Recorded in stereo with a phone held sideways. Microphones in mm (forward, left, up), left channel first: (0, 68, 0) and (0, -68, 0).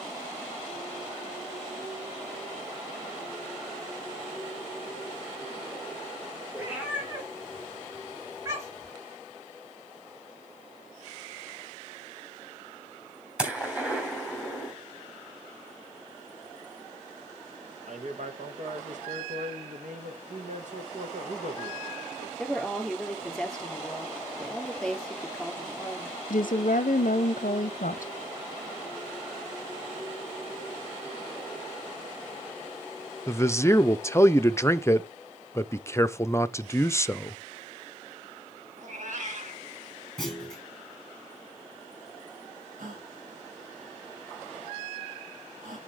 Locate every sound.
6.5 s a cat meowing: 10° right (ahead or behind), 5 m; by 8.9 s 20° right (ahead or behind), 4.5 m
13.4 s a gunshot: 5° right (ahead or behind), 3 m
17.9 s a man speaking: 65° right (ahead or behind), 1.9 m
22.4 s a woman speaking: centre (ahead or behind), 3 m
26.3 s a woman speaking: 85° left, 0.6 m
33.3 s a man speaking: 20° left (ahead or behind), 0.6 m
38.8 s a cat meowing: 65° right (ahead or behind), 3.5 m
40.2 s a clunk: 5° left (ahead or behind), 5 m
42.8 s a gasp: 75° right (ahead or behind), 3 m